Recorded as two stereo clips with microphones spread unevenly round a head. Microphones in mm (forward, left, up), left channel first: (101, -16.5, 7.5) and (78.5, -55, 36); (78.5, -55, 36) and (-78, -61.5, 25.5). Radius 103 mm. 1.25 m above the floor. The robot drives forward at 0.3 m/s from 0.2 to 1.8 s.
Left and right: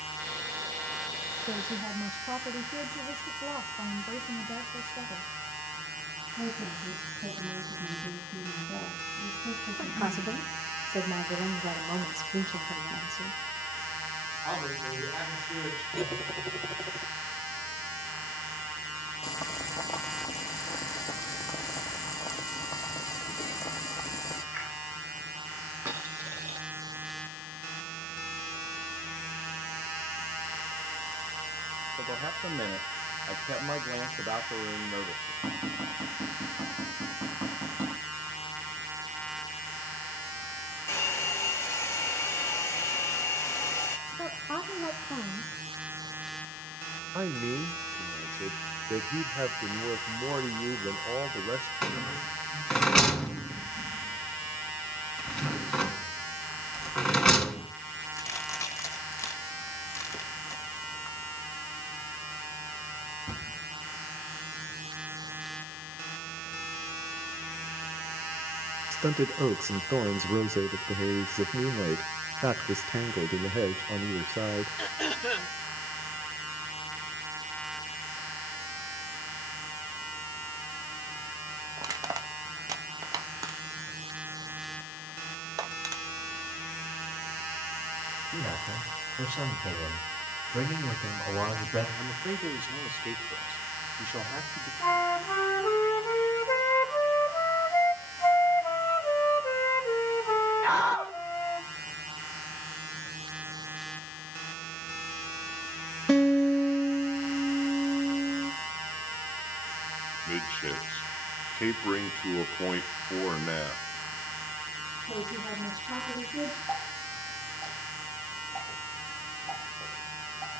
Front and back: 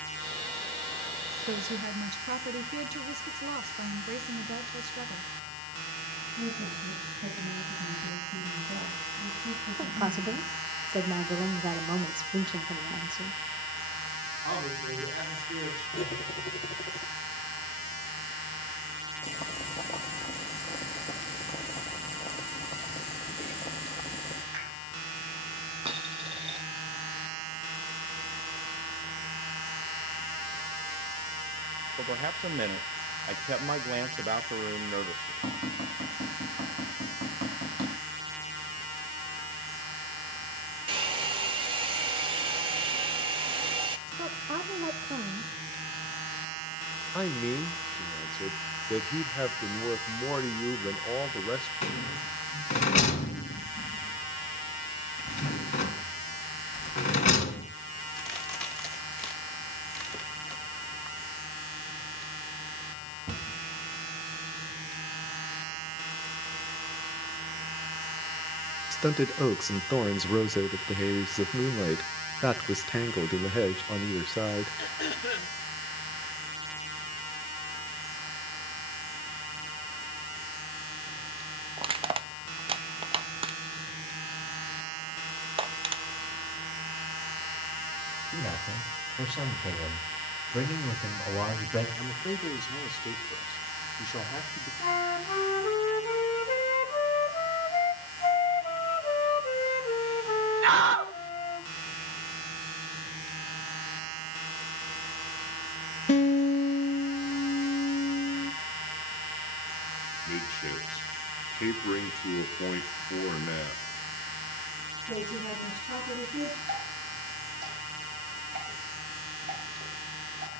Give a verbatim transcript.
Those who had much property feared to risk its loss by embracing a doubtful struggle. Quite possibly, said Magdalen without a moment's flinching from the answer. Obviously, the atmospheric... For perhaps a minute, I kept my glance about the room nervously. That awful-like sound. I mean, she answered, that he'd have been worth more to you than all the rest. Stunted oaks and thorns rose out of the haze of moonlight. That was tangled in the hedge on either side. Soon after, her son came in, bringing with him a large bread. I'm afraid there is no escape for us. We shall have to depend. Midships, capering to a point fore and aft. Those who had much property feared.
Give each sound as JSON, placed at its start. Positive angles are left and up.
{"t": 1.5, "sound": "a woman speaking", "azimuth_deg": 165, "distance_m": 0.9}
{"t": 6.4, "sound": "a woman speaking", "azimuth_deg": 180, "distance_m": 7.0}
{"t": 9.8, "sound": "a woman speaking", "azimuth_deg": -120, "distance_m": 1.8}
{"t": 14.4, "sound": "a man speaking", "azimuth_deg": 160, "distance_m": 8.0}
{"t": 15.9, "sound": "cutlery clinking", "azimuth_deg": -40, "distance_m": 1.6}
{"t": 19.2, "sound": "boiling", "azimuth_deg": 65, "distance_m": 0.8}
{"t": 24.5, "sound": "a clap", "azimuth_deg": 175, "distance_m": 8.0}
{"t": 25.9, "sound": "a dropped coin", "azimuth_deg": -125, "distance_m": 5.0}
{"t": 32.0, "sound": "a man speaking", "azimuth_deg": -155, "distance_m": 0.8}
{"t": 35.4, "sound": "tapping", "azimuth_deg": -155, "distance_m": 7.0}
{"t": 40.9, "sound": "a hair dryer", "azimuth_deg": 140, "distance_m": 0.7}
{"t": 44.1, "sound": "a woman speaking", "azimuth_deg": 130, "distance_m": 0.9}
{"t": 47.1, "sound": "a man speaking", "azimuth_deg": -85, "distance_m": 0.6}
{"t": 51.8, "sound": "a rattle", "azimuth_deg": -35, "distance_m": 3.0}
{"t": 58.2, "sound": "a crack", "azimuth_deg": 90, "distance_m": 1.2}
{"t": 63.3, "sound": "a cupboard door", "azimuth_deg": -130, "distance_m": 1.7}
{"t": 68.9, "sound": "a man speaking", "azimuth_deg": -90, "distance_m": 0.7}
{"t": 74.8, "sound": "throat clearing", "azimuth_deg": -10, "distance_m": 1.9}
{"t": 81.8, "sound": "crushing", "azimuth_deg": -135, "distance_m": 0.6}
{"t": 88.3, "sound": "a man speaking", "azimuth_deg": -95, "distance_m": 3.0}
{"t": 92.0, "sound": "a man speaking", "azimuth_deg": -65, "distance_m": 2.0}
{"t": 94.8, "sound": "a flute", "azimuth_deg": 10, "distance_m": 1.2}
{"t": 100.6, "sound": "a scream", "azimuth_deg": 165, "distance_m": 0.5}
{"t": 106.1, "sound": "a guitar", "azimuth_deg": -40, "distance_m": 3.0}
{"t": 110.3, "sound": "a man speaking", "azimuth_deg": 30, "distance_m": 1.0}
{"t": 115.1, "sound": "a woman speaking", "azimuth_deg": -165, "distance_m": 9.0}
{"t": 116.7, "sound": "dripping", "azimuth_deg": 175, "distance_m": 7.5}